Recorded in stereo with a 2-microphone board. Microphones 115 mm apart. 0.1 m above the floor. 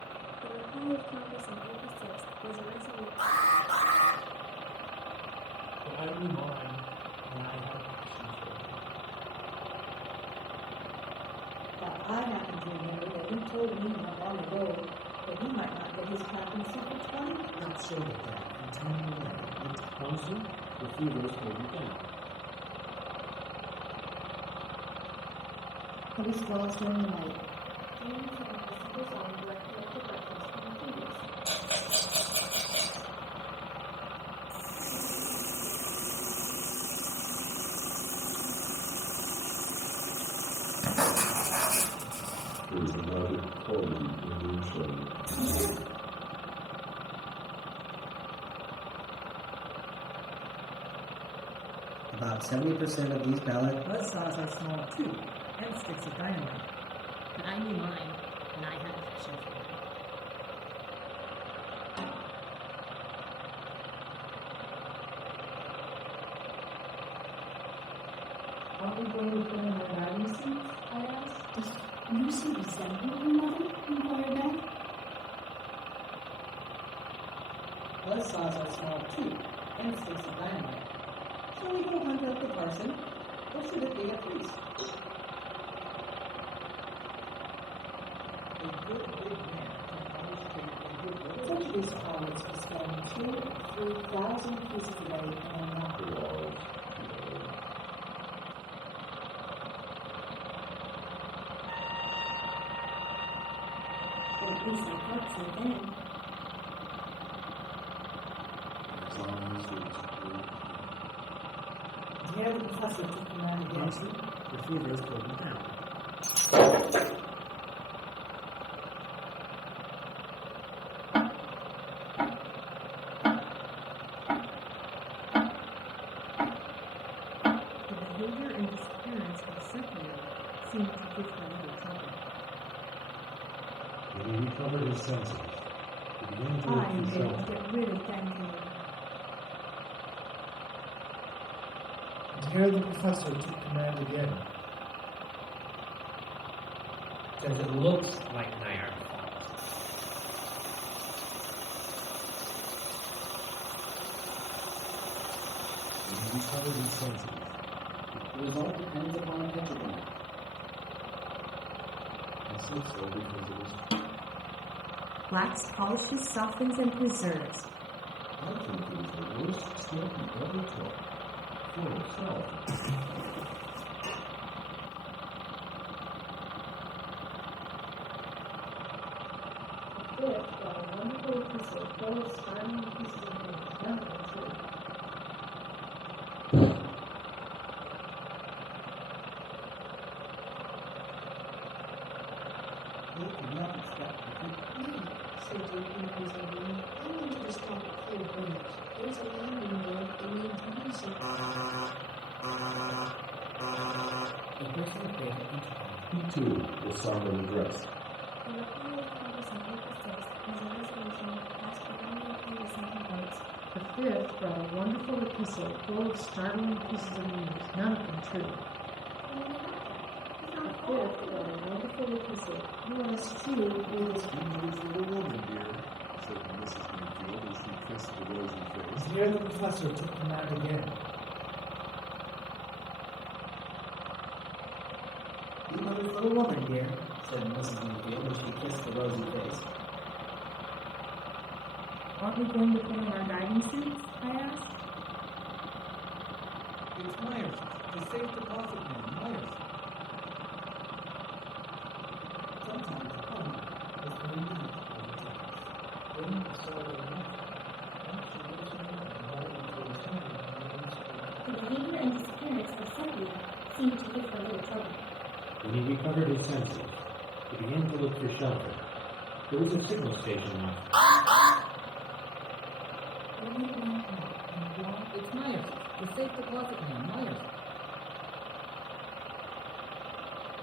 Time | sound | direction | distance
0.4 | a woman speaking | 25° left (ahead or behind) | 1.2 m
3.2 | an alarm | 70° left (ahead or behind) | 5.5 m
5.8 | a woman speaking | 45° left (ahead or behind) | 3.5 m
11.8 | a woman speaking | 60° left (ahead or behind) | 4 m
17.6 | a man speaking | 25° left (ahead or behind) | 1.9 m
20.0 | a man speaking | 60° left (ahead or behind) | 3 m
26.2 | a woman speaking | 30° left (ahead or behind) | 2.5 m
28.0 | a woman speaking | 65° left (ahead or behind) | 3.5 m
31.4 | a rattle | 55° left (ahead or behind) | 4 m
34.5 | a running tap | 20° left (ahead or behind) | 0.9 m
40.8 | writing | centre (ahead or behind) | 2 m
42.7 | a man speaking | 65° left (ahead or behind) | 5 m
45.2 | a zipper | 70° left (ahead or behind) | 5 m
52.1 | a man speaking | 30° right (ahead or behind) | 1.2 m
53.9 | a woman speaking | 20° left (ahead or behind) | 1.5 m
57.4 | a woman speaking | centre (ahead or behind) | 1.1 m
62.0 | a snare drum | centre (ahead or behind) | 2.5 m
68.8 | a woman speaking | 45° left (ahead or behind) | 3 m
71.5 | a woman speaking | 5° right (ahead or behind) | 3 m
78.0 | a woman speaking | 65° left (ahead or behind) | 3.5 m
84.8 | a cowbell | 40° left (ahead or behind) | 2.5 m
88.6 | a woman speaking | 60° left (ahead or behind) | 4.5 m
91.4 | a woman speaking | 65° left (ahead or behind) | 4 m
96.0 | a man speaking | 10° right (ahead or behind) | 2 m
101.7 | a trumpet | 55° right (ahead or behind) | 0.7 m
104.4 | a woman speaking | 45° left (ahead or behind) | 3.5 m
108.9 | a man speaking | 40° left (ahead or behind) | 3 m
112.2 | a man speaking | 70° left (ahead or behind) | 5 m
113.7 | a man speaking | 30° left (ahead or behind) | 1.5 m
116.2 | breaking glass | 55° left (ahead or behind) | 2.5 m
121.1 | ticking | 5° right (ahead or behind) | 0.8 m
127.9 | a woman speaking | 20° right (ahead or behind) | 1.1 m
134.1 | a man speaking | 65° left (ahead or behind) | 3.5 m
136.7 | a woman speaking | 25° left (ahead or behind) | 1.6 m
142.3 | a man speaking | 35° right (ahead or behind) | 1.7 m
147.4 | a man speaking | 10° right (ahead or behind) | 1.9 m
149.6 | frying | 55° left (ahead or behind) | 2.5 m
156.1 | a man speaking | 60° left (ahead or behind) | 3.5 m
158.3 | a man speaking | 10° left (ahead or behind) | 2.5 m
162.5 | a man speaking | 35° left (ahead or behind) | 3 m
163.9 | a snare drum | 55° left (ahead or behind) | 0.5 m
165.3 | a woman speaking | 20° right (ahead or behind) | 1.2 m
168.4 | a man speaking | 40° left (ahead or behind) | 3 m
172.7 | a splash | 25° left (ahead or behind) | 1.0 m
174.0 | dishes clattering | 75° left (ahead or behind) | 3.5 m
180.0 | a woman speaking | 60° left (ahead or behind) | 3.5 m
186.5 | a thud | 50° left (ahead or behind) | 0.6 m
193.2 | a man speaking | 65° left (ahead or behind) | 3.5 m
194.7 | a woman speaking | 45° left (ahead or behind) | 2.5 m
201.2 | an alarm clock | 75° left (ahead or behind) | 2 m
204.6 | a man speaking | 40° left (ahead or behind) | 2 m
206.1 | a man speaking | 55° left (ahead or behind) | 1.9 m
208.5 | a woman speaking | 25° left (ahead or behind) | 1.3 m
213.8 | a woman speaking | 5° left (ahead or behind) | 1.2 m
219.3 | a woman speaking | 25° left (ahead or behind) | 2.5 m
220.7 | a woman speaking | 15° right (ahead or behind) | 1.8 m
222.8 | a woman speaking | 60° left (ahead or behind) | 4.5 m
224.3 | a man speaking | 25° right (ahead or behind) | 1.4 m
228.9 | a man speaking | 60° left (ahead or behind) | 3.5 m
235.7 | a man speaking | 70° left (ahead or behind) | 4.5 m
242.2 | a woman speaking | 15° right (ahead or behind) | 1.4 m
247.0 | a man speaking | 5° right (ahead or behind) | 1.8 m
252.6 | a woman speaking | 70° left (ahead or behind) | 4 m
256.1 | a man speaking | 15° right (ahead or behind) | 2.5 m
261.5 | a woman speaking | 50° left (ahead or behind) | 3 m
265.6 | a man speaking | 20° left (ahead or behind) | 1.9 m
270.9 | an alarm | 45° right (ahead or behind) | 1.4 m
273.4 | a woman speaking | 50° left (ahead or behind) | 3 m
275.1 | a man speaking | 40° right (ahead or behind) | 1.5 m